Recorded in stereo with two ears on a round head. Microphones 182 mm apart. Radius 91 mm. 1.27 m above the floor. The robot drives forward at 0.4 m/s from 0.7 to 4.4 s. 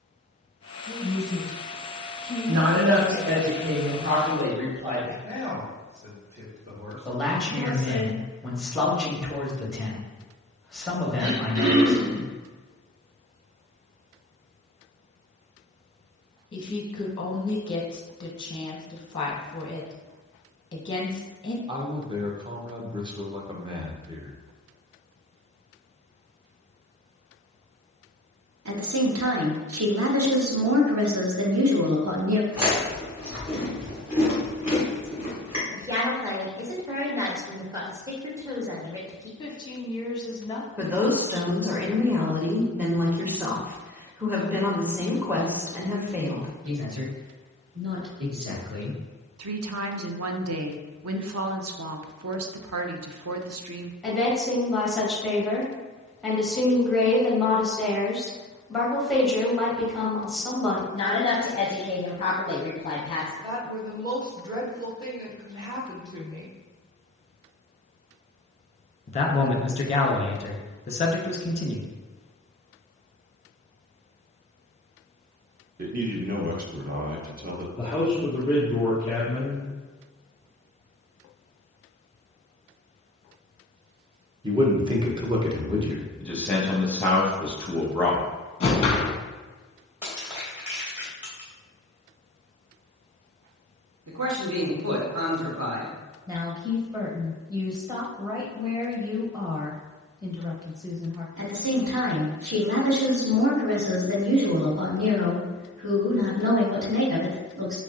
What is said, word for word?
Too easy. Not enough to educate him properly, replied the Pharaoh. The Lachmere men went slouching towards the tent. Some of them I noticed. If he could only get the chance to fight for it against it. I would bear Comrade Bristow like a man, Peter. At the same time, she lavishes more caresses than usual upon Mirko. Piano playing isn't very nice when you've got to stick your toes under it to keep. Fifteen years is not. For those stones are in reality men like yourself, who have been on the same quest and have failed. He answered, not exactly. Three times in one day, Windfall and Swamp forced the party to ford the stream. Advancing by such favor, and assuming grave and modest airs, Bartle Phaedra might become a somebody. Not enough to educate him properly, replied Pat. That was the most dreadful thing that could happen to me. At that moment, Mister Galloway entered. The subject was continued. It needed no expert eye to tell that the house with the red door, Cadman. You wouldn't think it to look at him, would you? The descent on the south was too abrupt. The question being put, Hans replied. Now, Keith Burton, you stop right where you are, interrupted Susan Hart. At the same time, she lavishes more caresses than usual upon Nero, who, not knowing what to make of it, looks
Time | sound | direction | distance
0.9 | a woman speaking | 15° left (ahead or behind) | 1.2 m
2.5 | a woman speaking | 75° right (ahead or behind) | 0.6 m
5.2 | a man speaking | 30° right (ahead or behind) | 1.3 m
7.0 | a man speaking | centre (ahead or behind) | 1.1 m
11.2 | throat clearing | 70° right (ahead or behind) | 1.5 m
16.5 | a woman speaking | 20° left (ahead or behind) | 0.8 m
21.7 | a man speaking | 25° right (ahead or behind) | 0.6 m
28.6 | a woman speaking | 75° right (ahead or behind) | 0.8 m
32.5 | chewing | 10° right (ahead or behind) | 1.6 m
35.7 | a woman speaking | 15° right (ahead or behind) | 0.9 m
39.4 | a woman speaking | 20° left (ahead or behind) | 0.8 m
40.8 | a woman speaking | 10° right (ahead or behind) | 0.9 m
46.6 | a man speaking | 70° right (ahead or behind) | 1.3 m
49.4 | a woman speaking | 80° right | 0.5 m
54.0 | a woman speaking | centre (ahead or behind) | 1.1 m
60.9 | a woman speaking | 30° left (ahead or behind) | 0.6 m
63.4 | a woman speaking | 20° right (ahead or behind) | 0.8 m
69.1 | a man speaking | 35° left (ahead or behind) | 0.9 m
75.8 | a man speaking | 45° right (ahead or behind) | 0.7 m
77.8 | a man speaking | 25° left (ahead or behind) | 1.4 m
84.4 | a man speaking | 25° right (ahead or behind) | 0.7 m
86.2 | a man speaking | 5° left (ahead or behind) | 1.3 m
88.6 | a whoosh | 30° left (ahead or behind) | 0.6 m
90.0 | crushing | 10° right (ahead or behind) | 1.5 m
94.1 | a man speaking | 75° right (ahead or behind) | 1.1 m
96.3 | a woman speaking | 20° right (ahead or behind) | 1.0 m
101.4 | a woman speaking | 75° right (ahead or behind) | 1.8 m